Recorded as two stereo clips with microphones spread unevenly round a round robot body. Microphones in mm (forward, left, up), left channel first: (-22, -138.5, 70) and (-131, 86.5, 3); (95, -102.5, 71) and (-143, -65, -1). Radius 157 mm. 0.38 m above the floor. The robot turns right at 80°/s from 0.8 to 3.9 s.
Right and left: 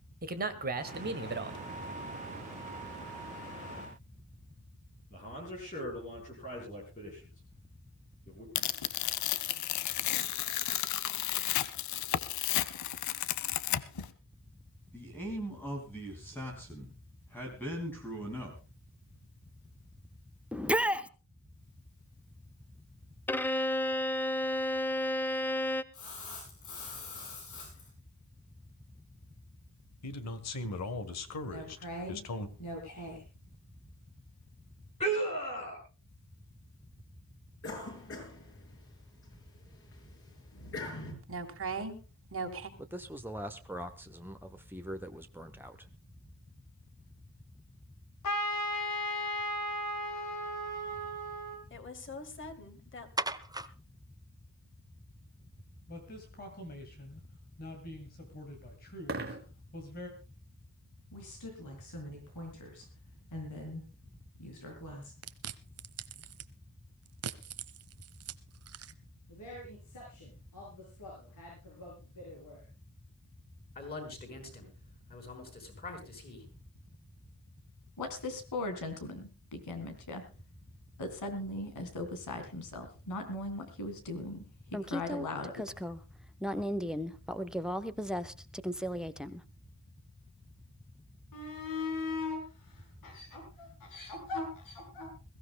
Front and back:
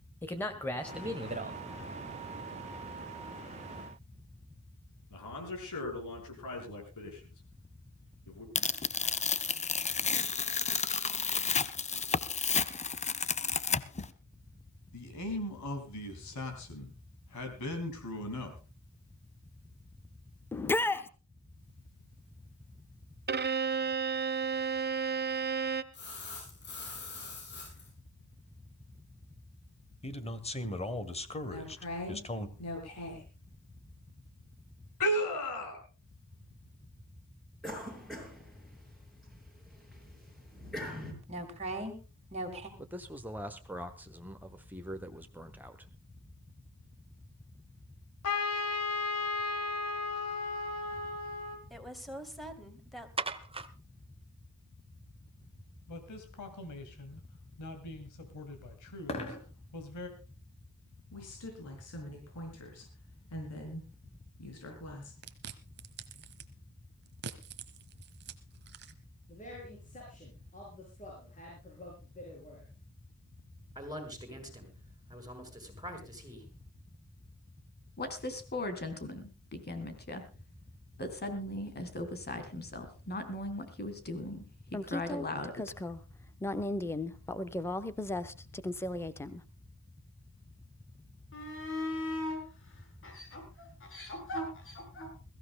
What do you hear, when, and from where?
0.2 s a man speaking: 85° left, 1.5 m; by 1.6 s 145° left, 1.5 m
5.1 s a man speaking: 5° left, 7 m
8.6 s tearing paper: 75° right, 0.8 m
14.9 s a man speaking: 25° left, 4 m
20.5 s a shout: 105° left, 0.8 m
23.3 s a violin: 155° right, 0.8 m
25.9 s a splash: 55° right, 8.5 m
30.0 s a man speaking: 80° right, 2 m
31.5 s a woman speaking: 25° right, 9 m
35.0 s a scream: 10° left, 5 m
37.6 s a cough: 100° right, 8.5 m
41.2 s a woman speaking: 115° left, 3 m
42.8 s a man speaking: 145° left, 0.9 m
48.2 s a trumpet: 30° right, 4 m
51.7 s a woman speaking: 110° right, 3 m
53.2 s dishes clattering: 160° left, 0.9 m
55.9 s a man speaking: straight ahead, 2.5 m
59.1 s a dropped coin: 65° left, 1.5 m
61.1 s a woman speaking: 30° right, 5.5 m
65.2 s chewing: 130° left, 0.9 m
69.3 s a man speaking: 70° right, 7 m
73.8 s a man speaking: 120° right, 6.5 m
78.0 s a woman speaking: 60° right, 3.5 m
84.7 s a woman speaking: 105° left, 0.9 m
91.3 s a shout: 45° right, 8 m